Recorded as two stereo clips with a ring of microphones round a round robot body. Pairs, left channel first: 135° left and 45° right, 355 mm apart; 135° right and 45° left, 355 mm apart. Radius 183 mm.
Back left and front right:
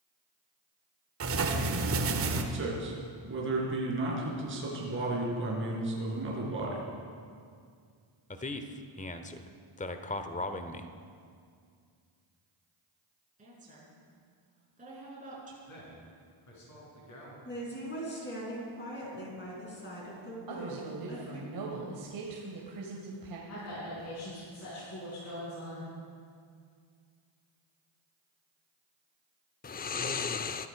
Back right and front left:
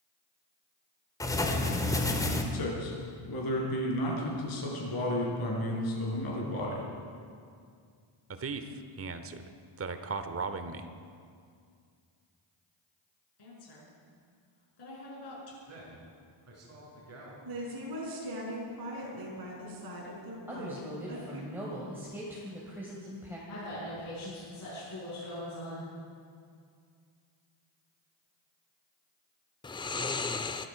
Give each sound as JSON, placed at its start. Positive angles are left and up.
{"t": 1.2, "sound": "writing", "azimuth_deg": -60, "distance_m": 1.5}
{"t": 2.5, "sound": "a man speaking", "azimuth_deg": -105, "distance_m": 4.5}
{"t": 8.3, "sound": "a man speaking", "azimuth_deg": 75, "distance_m": 1.0}
{"t": 13.4, "sound": "a woman speaking", "azimuth_deg": -115, "distance_m": 6.5}
{"t": 15.7, "sound": "a man speaking", "azimuth_deg": 95, "distance_m": 6.0}
{"t": 17.4, "sound": "a woman speaking", "azimuth_deg": 75, "distance_m": 5.5}
{"t": 20.5, "sound": "a woman speaking", "azimuth_deg": -40, "distance_m": 2.5}
{"t": 23.5, "sound": "a woman speaking", "azimuth_deg": -175, "distance_m": 5.5}
{"t": 29.6, "sound": "snoring", "azimuth_deg": 165, "distance_m": 0.6}